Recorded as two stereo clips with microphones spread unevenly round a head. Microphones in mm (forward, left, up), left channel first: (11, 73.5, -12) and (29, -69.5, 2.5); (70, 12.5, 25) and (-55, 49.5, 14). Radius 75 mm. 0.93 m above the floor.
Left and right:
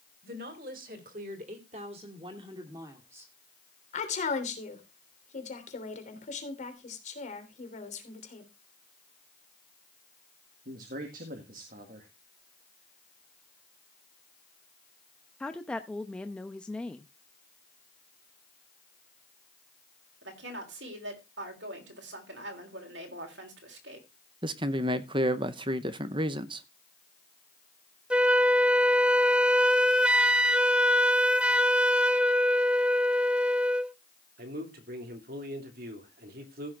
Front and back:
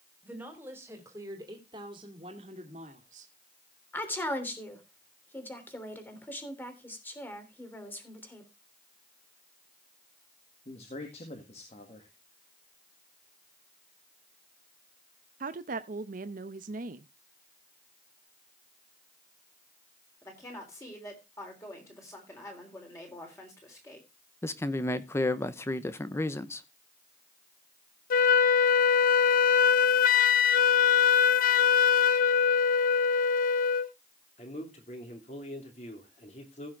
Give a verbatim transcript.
The Nautilus had cleared eight thousand one hundred miles. I challenge you, he ejaculated, and pushing back his chair, he rose from the table. He was very timid of his father. How did that old man know his name? But I cannot see that our going to the sunken island would enable our friends to escape. This can be made clear by three different reasons. I moved to bring him fully into view, and he flew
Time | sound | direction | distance
0.2 | a woman speaking | 115° right | 3 m
3.9 | a woman speaking | 60° left | 3 m
10.7 | a man speaking | 60° right | 1.9 m
15.4 | a woman speaking | straight behind | 0.6 m
20.2 | a woman speaking | 90° right | 3.5 m
24.4 | a man speaking | 75° right | 0.7 m
28.1 | a flute | straight ahead | 0.5 m
34.4 | a man speaking | 65° right | 3 m